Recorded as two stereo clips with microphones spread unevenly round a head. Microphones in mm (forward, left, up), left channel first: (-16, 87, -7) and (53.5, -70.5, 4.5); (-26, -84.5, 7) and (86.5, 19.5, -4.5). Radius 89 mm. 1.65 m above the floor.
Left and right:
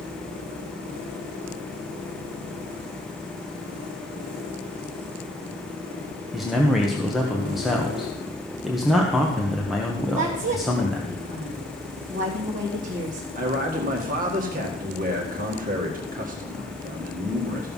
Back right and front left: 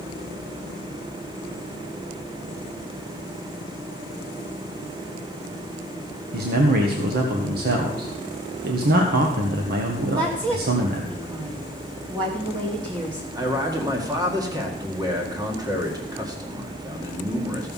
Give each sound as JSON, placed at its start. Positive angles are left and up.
{"t": 6.3, "sound": "a man speaking", "azimuth_deg": 25, "distance_m": 1.3}
{"t": 10.1, "sound": "a woman speaking", "azimuth_deg": -20, "distance_m": 1.6}
{"t": 13.3, "sound": "a man speaking", "azimuth_deg": -25, "distance_m": 1.8}